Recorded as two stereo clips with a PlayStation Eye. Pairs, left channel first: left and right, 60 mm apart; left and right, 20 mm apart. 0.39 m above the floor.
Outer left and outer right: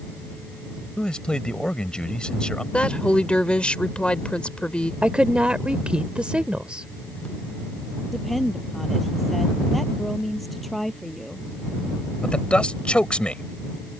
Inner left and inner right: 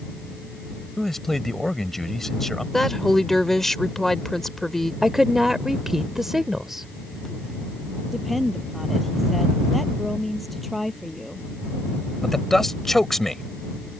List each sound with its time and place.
1.0 s a man speaking: 15° left (ahead or behind)
2.7 s a woman speaking: 15° left (ahead or behind)
5.0 s a woman speaking: 15° right (ahead or behind)
8.1 s a woman speaking: centre (ahead or behind)
12.2 s a man speaking: 15° left (ahead or behind)